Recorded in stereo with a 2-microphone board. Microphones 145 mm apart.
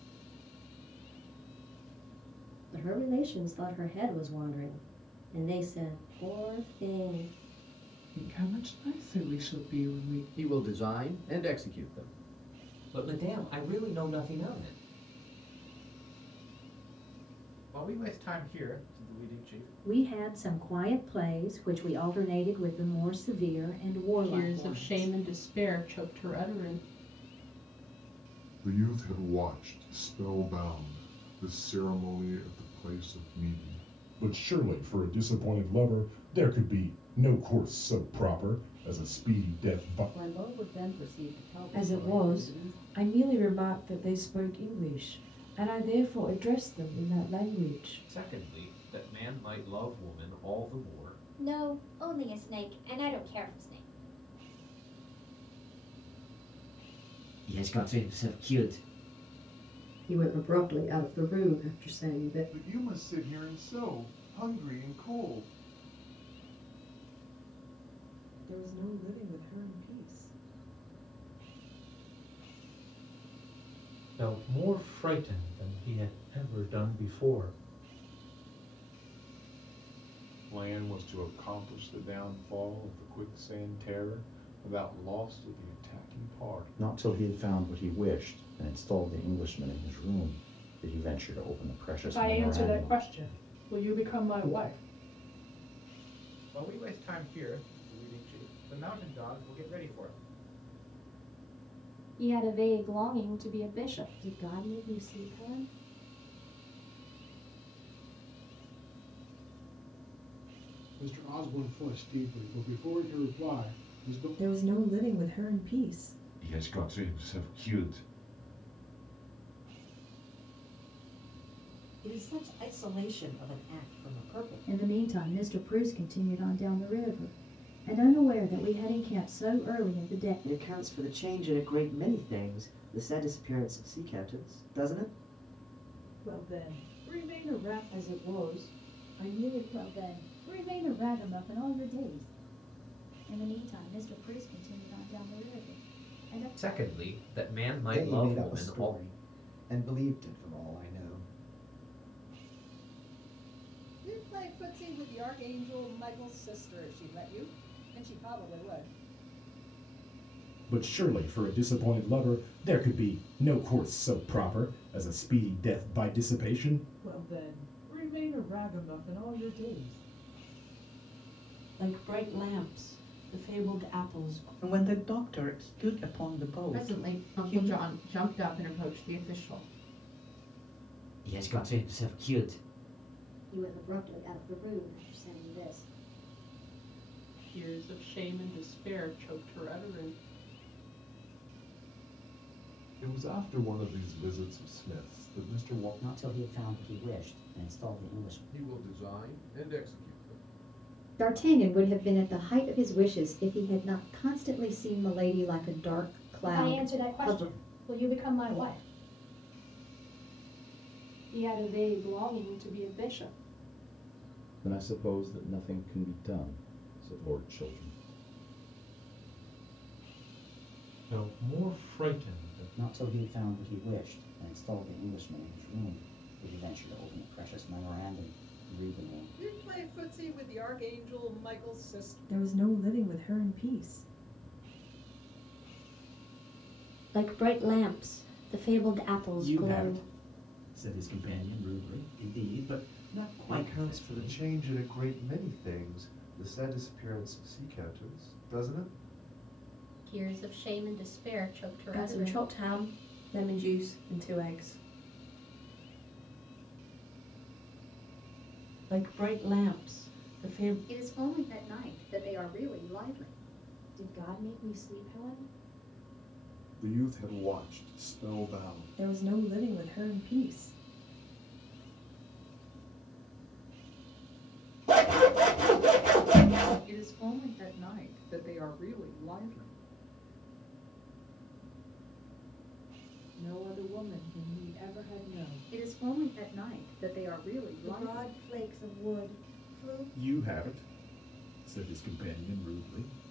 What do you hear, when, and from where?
2.7 s a woman speaking: 15° right (ahead or behind), 1.9 m
8.2 s a woman speaking: 5° right (ahead or behind), 1.1 m
10.4 s a man speaking: centre (ahead or behind), 1.4 m
12.9 s a man speaking: 40° right (ahead or behind), 2 m
17.7 s a man speaking: 10° left (ahead or behind), 1.9 m
19.8 s a woman speaking: 5° right (ahead or behind), 1.2 m
24.2 s a woman speaking: 15° left (ahead or behind), 1.9 m
28.6 s a man speaking: 10° right (ahead or behind), 1.4 m
34.2 s a man speaking: 40° right (ahead or behind), 1.8 m
40.1 s a man speaking: 35° right (ahead or behind), 2.0 m
41.7 s a woman speaking: 10° right (ahead or behind), 1.7 m
48.1 s a man speaking: 40° right (ahead or behind), 1.9 m
51.4 s a woman speaking: 40° right (ahead or behind), 1.6 m
57.5 s a man speaking: 15° left (ahead or behind), 1.3 m
60.1 s a woman speaking: 15° left (ahead or behind), 1.6 m
62.5 s a man speaking: 35° right (ahead or behind), 2 m
68.5 s a woman speaking: 40° right (ahead or behind), 2 m
74.2 s a man speaking: 30° right (ahead or behind), 2 m
80.5 s a man speaking: 35° right (ahead or behind), 1.9 m
86.8 s a man speaking: 15° right (ahead or behind), 1.4 m
92.0 s a woman speaking: 25° left (ahead or behind), 1.3 m
96.5 s a man speaking: 10° right (ahead or behind), 1.4 m
102.2 s a woman speaking: 25° left (ahead or behind), 1.5 m
104.2 s a woman speaking: 20° left (ahead or behind), 1.6 m
111.0 s a man speaking: 40° right (ahead or behind), 1.6 m
114.4 s a woman speaking: 40° right (ahead or behind), 2 m
116.4 s a man speaking: 10° left (ahead or behind), 1.1 m
122.0 s a man speaking: 35° right (ahead or behind), 2 m
124.7 s a woman speaking: 20° left (ahead or behind), 1.6 m
130.4 s a man speaking: 30° right (ahead or behind), 1.6 m
136.2 s a woman speaking: 20° left (ahead or behind), 1.2 m
137.9 s a woman speaking: 45° right (ahead or behind), 1.4 m
139.7 s a woman speaking: 35° right (ahead or behind), 1.4 m
143.3 s a woman speaking: 25° left (ahead or behind), 1.2 m
146.6 s a man speaking: 10° left (ahead or behind), 1.3 m
147.9 s a man speaking: 20° right (ahead or behind), 1.7 m
154.0 s a woman speaking: 15° right (ahead or behind), 2 m
160.7 s a man speaking: 25° left (ahead or behind), 1.6 m
167.0 s a woman speaking: 40° right (ahead or behind), 1.8 m
171.8 s a woman speaking: 25° right (ahead or behind), 2 m
174.6 s a man speaking: 5° left (ahead or behind), 1.3 m
176.7 s a woman speaking: 10° left (ahead or behind), 1.3 m
181.2 s a man speaking: 25° left (ahead or behind), 1.3 m
183.5 s a woman speaking: 35° right (ahead or behind), 2 m
187.5 s a woman speaking: 10° left (ahead or behind), 1.2 m
193.0 s a man speaking: 35° right (ahead or behind), 1.8 m
196.0 s a man speaking: 25° right (ahead or behind), 2 m
198.5 s a man speaking: 10° left (ahead or behind), 1.4 m
201.2 s a woman speaking: 15° right (ahead or behind), 1.2 m
206.4 s a woman speaking: 40° right (ahead or behind), 2.0 m
211.3 s a woman speaking: 25° right (ahead or behind), 1.4 m
214.6 s a man speaking: 15° left (ahead or behind), 1.6 m
221.1 s a man speaking: 45° right (ahead or behind), 1.8 m
222.8 s a man speaking: 40° right (ahead or behind), 1.6 m
229.4 s a woman speaking: 20° right (ahead or behind), 1.1 m
232.3 s a woman speaking: 30° left (ahead or behind), 1.1 m
237.1 s a woman speaking: 15° right (ahead or behind), 1.6 m
239.4 s a man speaking: 35° right (ahead or behind), 2 m
243.5 s a man speaking: 35° right (ahead or behind), 2 m
250.1 s a woman speaking: 20° right (ahead or behind), 1.1 m
251.9 s a woman speaking: 15° left (ahead or behind), 1.2 m
258.9 s a woman speaking: 10° right (ahead or behind), 1.5 m
260.9 s a woman speaking: centre (ahead or behind), 1.7 m
264.0 s a woman speaking: 20° right (ahead or behind), 2 m
266.8 s a man speaking: 30° right (ahead or behind), 1.8 m
269.0 s a woman speaking: 35° right (ahead or behind), 1.8 m
274.9 s scissors: 65° right (ahead or behind), 1.1 m
276.9 s a woman speaking: 5° right (ahead or behind), 1.2 m
283.4 s a woman speaking: 20° right (ahead or behind), 2.0 m
285.7 s a woman speaking: 10° right (ahead or behind), 1.2 m
287.8 s a woman speaking: 5° left (ahead or behind), 1.3 m
290.1 s a man speaking: 25° right (ahead or behind), 1.6 m